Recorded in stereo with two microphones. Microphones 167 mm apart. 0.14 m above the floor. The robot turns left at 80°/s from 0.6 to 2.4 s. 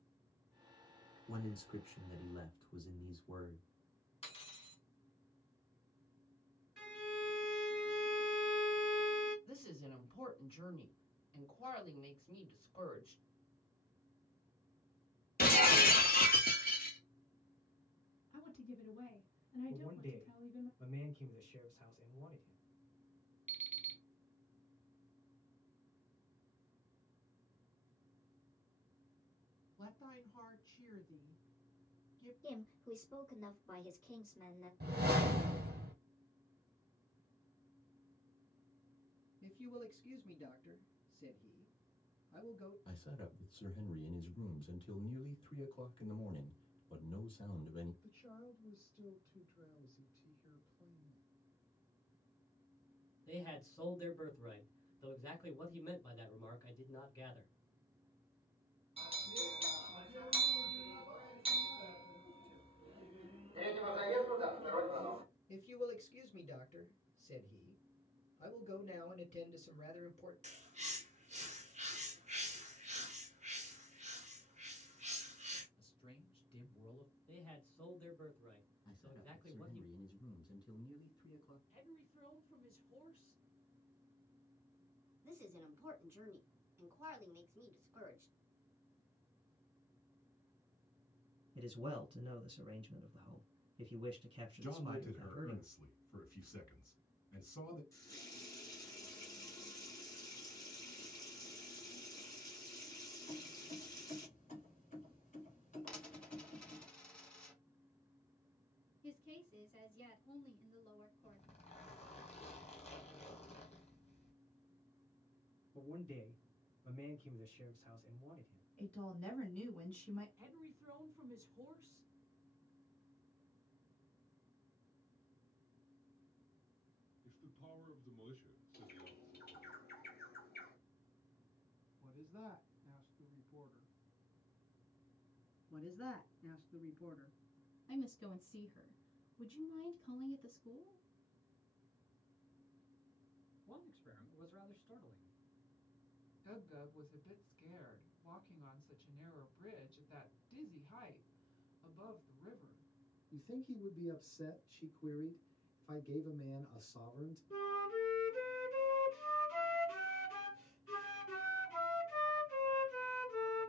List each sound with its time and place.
1.3 s a man speaking: 140° left, 1.5 m; by 3.6 s 50° left, 1.5 m
4.2 s cutlery clinking: 35° left (ahead or behind), 1.0 m
6.8 s a violin: centre (ahead or behind), 1.5 m
9.4 s a woman speaking: 35° left (ahead or behind), 1.8 m
15.4 s breaking glass: 65° left (ahead or behind), 1.0 m
18.3 s a woman speaking: 40° left (ahead or behind), 2 m
19.7 s a man speaking: 25° left (ahead or behind), 1.3 m
23.5 s an alarm clock: 45° right (ahead or behind), 0.9 m
29.8 s a woman speaking: 25° left (ahead or behind), 1.2 m
32.4 s a woman speaking: 20° left (ahead or behind), 1.7 m
34.8 s a whoosh: 80° right, 0.8 m
39.4 s a man speaking: 15° left (ahead or behind), 1.8 m
42.9 s a man speaking: 30° left (ahead or behind), 1.5 m
48.0 s a woman speaking: 20° left (ahead or behind), 1.2 m
53.3 s a man speaking: 20° left (ahead or behind), 1.7 m
59.0 s a bell: 35° right (ahead or behind), 0.7 m
65.5 s a man speaking: 40° left (ahead or behind), 1.9 m
70.4 s a bird: 45° right (ahead or behind), 0.7 m
75.8 s a man speaking: 35° left (ahead or behind), 1.2 m
77.3 s a man speaking: 10° left (ahead or behind), 1.2 m
78.8 s a man speaking: 25° left (ahead or behind), 1.4 m
81.7 s a woman speaking: 35° left (ahead or behind), 1.8 m
85.2 s a woman speaking: 15° right (ahead or behind), 1.4 m
91.5 s a man speaking: 30° right (ahead or behind), 1.5 m
94.6 s a man speaking: 20° left (ahead or behind), 2.0 m
97.9 s a running tap: 20° left (ahead or behind), 1.4 m
103.3 s keys jangling: 45° left (ahead or behind), 1.4 m
105.9 s a dropped coin: 5° left (ahead or behind), 0.8 m
109.0 s a woman speaking: 35° left (ahead or behind), 1.9 m
111.2 s a zipper: 40° left (ahead or behind), 0.9 m
115.7 s a man speaking: 35° left (ahead or behind), 1.9 m
118.8 s a woman speaking: 10° left (ahead or behind), 1.0 m
120.4 s a woman speaking: 15° right (ahead or behind), 1.0 m
127.2 s a man speaking: 45° left (ahead or behind), 1.6 m
128.7 s a bird: 75° left (ahead or behind), 0.8 m
132.0 s a man speaking: 10° right (ahead or behind), 1.1 m
135.7 s a man speaking: 10° left (ahead or behind), 2 m
137.9 s a woman speaking: 25° left (ahead or behind), 1.7 m
143.7 s a man speaking: 15° left (ahead or behind), 1.7 m
146.4 s a woman speaking: 30° left (ahead or behind), 1.6 m
153.3 s a man speaking: 20° left (ahead or behind), 1.4 m
157.5 s a flute: 15° left (ahead or behind), 1.7 m